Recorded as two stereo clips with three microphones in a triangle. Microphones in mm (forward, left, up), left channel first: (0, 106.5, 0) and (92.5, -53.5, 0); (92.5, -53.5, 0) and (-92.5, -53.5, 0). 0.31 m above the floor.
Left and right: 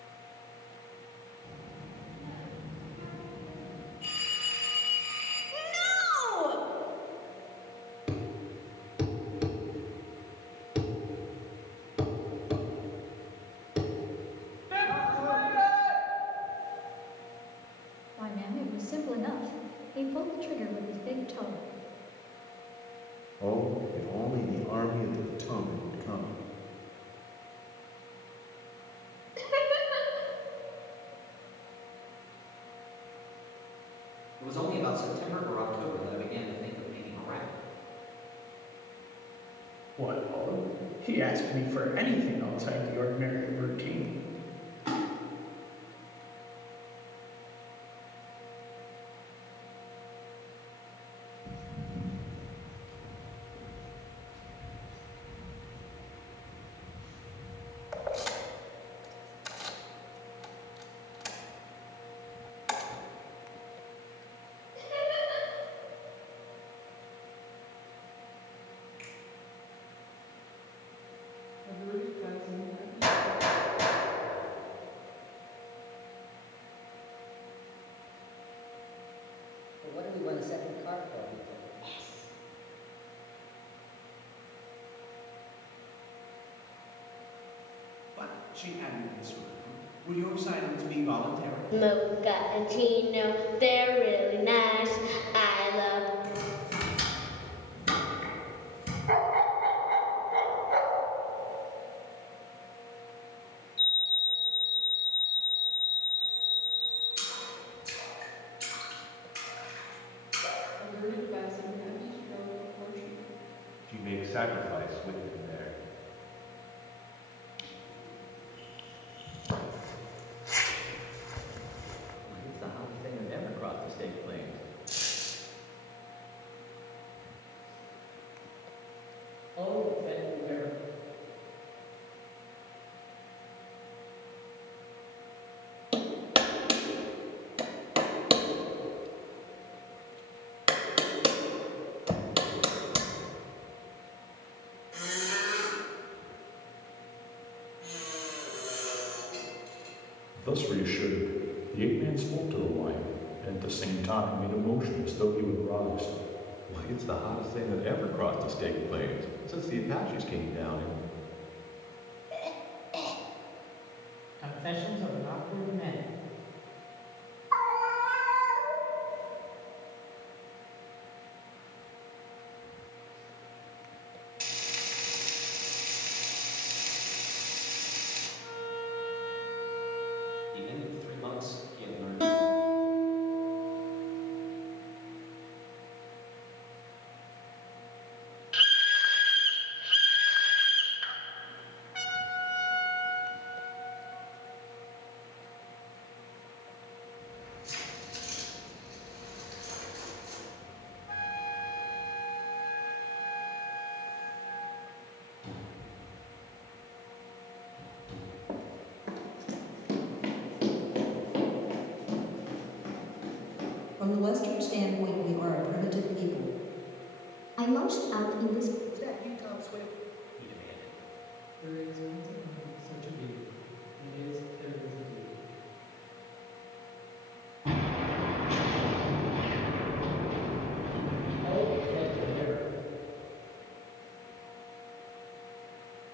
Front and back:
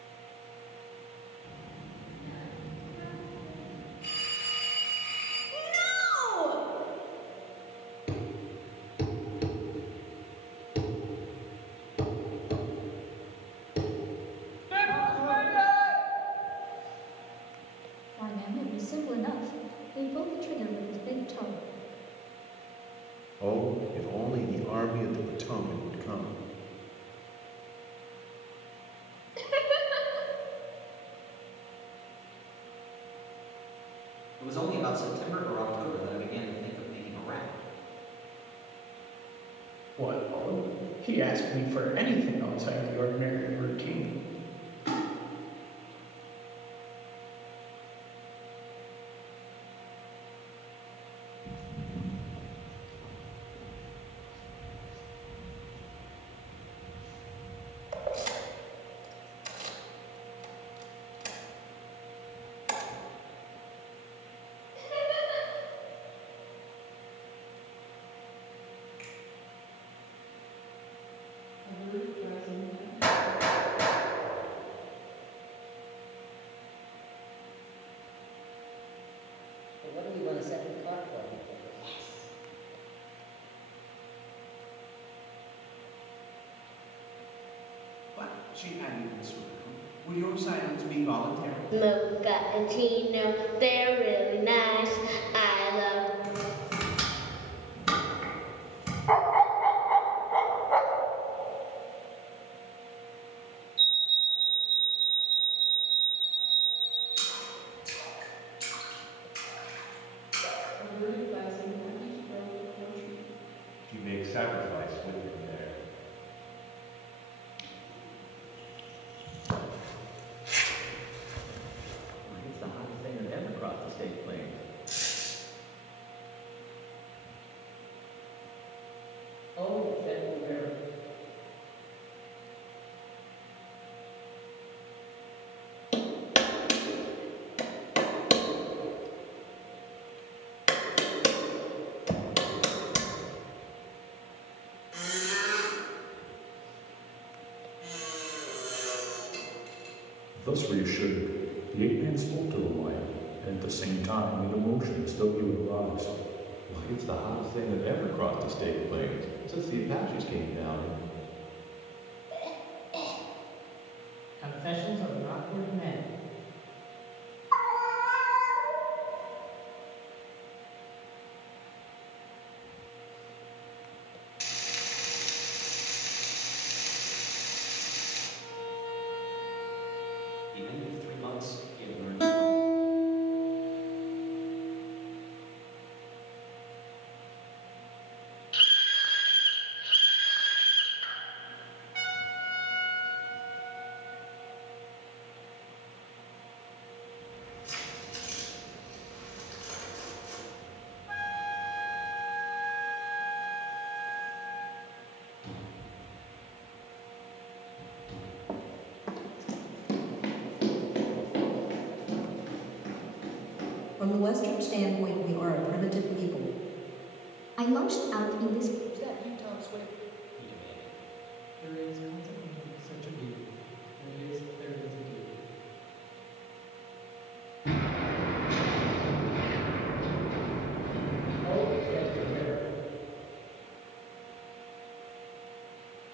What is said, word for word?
No! Dynamic was simple enough. He pulled the trigger with his big toe. Oh, if only the Army of the Potomac would come. It was only about September or October that I began to think of painting a rat. Well, he asked me for anything outside the ordinary routine. What do we want a second car for? Yes. But she added this round. Will your silence be voluntary? Mochaccino, they're really nice. I love. She makes sacrifice with him there. Why, it's the hottest thing I've ever crossed the state plains. Oh, February. Thus reassured, the ape-man spoke to the lion, and at the same time made a motion as though he would rise. Why, it's the hottest thing I've ever crossed the state plains, since the Apaches came down and... Confessions of an Awkward Man. The end of three months, he had learned. From the Western standpoint, we are a primitive people. I launched out in this... Was that you, Tom Swift? He demanded. There is consequently such a being. That is, there is a duty. Oh, February.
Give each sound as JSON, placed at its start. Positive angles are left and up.
{"t": 1.4, "sound": "a child speaking", "azimuth_deg": 5, "distance_m": 0.9}
{"t": 4.0, "sound": "a phone ringing", "azimuth_deg": -10, "distance_m": 1.6}
{"t": 5.5, "sound": "a shout", "azimuth_deg": 30, "distance_m": 1.0}
{"t": 8.1, "sound": "a thud", "azimuth_deg": 25, "distance_m": 1.0}
{"t": 14.7, "sound": "a shout", "azimuth_deg": -10, "distance_m": 1.1}
{"t": 18.2, "sound": "a woman speaking", "azimuth_deg": 10, "distance_m": 0.9}
{"t": 23.4, "sound": "a man speaking", "azimuth_deg": 80, "distance_m": 0.9}
{"t": 29.4, "sound": "laughter", "azimuth_deg": -105, "distance_m": 1.2}
{"t": 34.4, "sound": "a man speaking", "azimuth_deg": -70, "distance_m": 2.5}
{"t": 40.0, "sound": "a man speaking", "azimuth_deg": -125, "distance_m": 1.2}
{"t": 44.9, "sound": "a splash", "azimuth_deg": -10, "distance_m": 2.5}
{"t": 51.5, "sound": "footsteps", "azimuth_deg": -60, "distance_m": 0.7}
{"t": 57.9, "sound": "keys jangling", "azimuth_deg": -150, "distance_m": 0.8}
{"t": 64.8, "sound": "laughter", "azimuth_deg": -45, "distance_m": 2.0}
{"t": 69.0, "sound": "a finger snap", "azimuth_deg": -30, "distance_m": 2.0}
{"t": 71.7, "sound": "a woman speaking", "azimuth_deg": 25, "distance_m": 2.0}
{"t": 73.0, "sound": "a gunshot", "azimuth_deg": -75, "distance_m": 1.9}
{"t": 79.8, "sound": "a man speaking", "azimuth_deg": 170, "distance_m": 1.1}
{"t": 81.8, "sound": "whispering", "azimuth_deg": -105, "distance_m": 2.5}
{"t": 88.2, "sound": "a man speaking", "azimuth_deg": -40, "distance_m": 1.4}
{"t": 91.7, "sound": "singing", "azimuth_deg": 155, "distance_m": 0.7}
{"t": 96.2, "sound": "chopping", "azimuth_deg": -95, "distance_m": 2.5}
{"t": 99.1, "sound": "a dog barking", "azimuth_deg": -80, "distance_m": 0.7}
{"t": 103.8, "sound": "a fire alarm", "azimuth_deg": 160, "distance_m": 1.9}
{"t": 107.2, "sound": "a splash", "azimuth_deg": -30, "distance_m": 2.0}
{"t": 110.8, "sound": "a woman speaking", "azimuth_deg": -120, "distance_m": 1.4}
{"t": 113.9, "sound": "a man speaking", "azimuth_deg": 20, "distance_m": 1.5}
{"t": 117.6, "sound": "crushing", "azimuth_deg": 155, "distance_m": 1.1}
{"t": 119.7, "sound": "a zipper", "azimuth_deg": -170, "distance_m": 0.7}
{"t": 122.2, "sound": "a man speaking", "azimuth_deg": -125, "distance_m": 0.8}
{"t": 124.9, "sound": "a dropped coin", "azimuth_deg": 0, "distance_m": 2.0}
{"t": 129.6, "sound": "a man speaking", "azimuth_deg": -35, "distance_m": 1.4}
{"t": 135.9, "sound": "hammering", "azimuth_deg": -15, "distance_m": 0.6}
{"t": 142.1, "sound": "an explosion", "azimuth_deg": 45, "distance_m": 0.9}
{"t": 144.9, "sound": "a squeak", "azimuth_deg": -90, "distance_m": 2.5}
{"t": 150.3, "sound": "a man speaking", "azimuth_deg": -170, "distance_m": 1.1}
{"t": 156.7, "sound": "a man speaking", "azimuth_deg": -160, "distance_m": 1.1}
{"t": 162.3, "sound": "a cough", "azimuth_deg": 30, "distance_m": 1.0}
{"t": 164.4, "sound": "a man speaking", "azimuth_deg": -120, "distance_m": 1.4}
{"t": 167.5, "sound": "a scream", "azimuth_deg": 0, "distance_m": 0.9}
{"t": 174.4, "sound": "frying", "azimuth_deg": -20, "distance_m": 0.8}
{"t": 178.4, "sound": "a violin", "azimuth_deg": 15, "distance_m": 1.6}
{"t": 180.5, "sound": "a man speaking", "azimuth_deg": -10, "distance_m": 1.6}
{"t": 182.2, "sound": "a guitar", "azimuth_deg": -40, "distance_m": 1.3}
{"t": 188.5, "sound": "a scream", "azimuth_deg": 20, "distance_m": 1.0}
{"t": 191.9, "sound": "a trumpet", "azimuth_deg": -140, "distance_m": 1.1}
{"t": 197.2, "sound": "keys jangling", "azimuth_deg": -80, "distance_m": 2.0}
{"t": 201.1, "sound": "a flute", "azimuth_deg": 90, "distance_m": 0.5}
{"t": 205.4, "sound": "a cupboard door", "azimuth_deg": -15, "distance_m": 2.0}
{"t": 208.5, "sound": "running footsteps", "azimuth_deg": -110, "distance_m": 0.9}
{"t": 214.0, "sound": "a woman speaking", "azimuth_deg": -65, "distance_m": 1.4}
{"t": 217.6, "sound": "a woman speaking", "azimuth_deg": 85, "distance_m": 1.1}
{"t": 218.9, "sound": "a man speaking", "azimuth_deg": 180, "distance_m": 1.2}
{"t": 221.6, "sound": "a man speaking", "azimuth_deg": -90, "distance_m": 1.8}
{"t": 227.7, "sound": "an explosion", "azimuth_deg": -5, "distance_m": 0.9}
{"t": 231.4, "sound": "a man speaking", "azimuth_deg": -55, "distance_m": 1.4}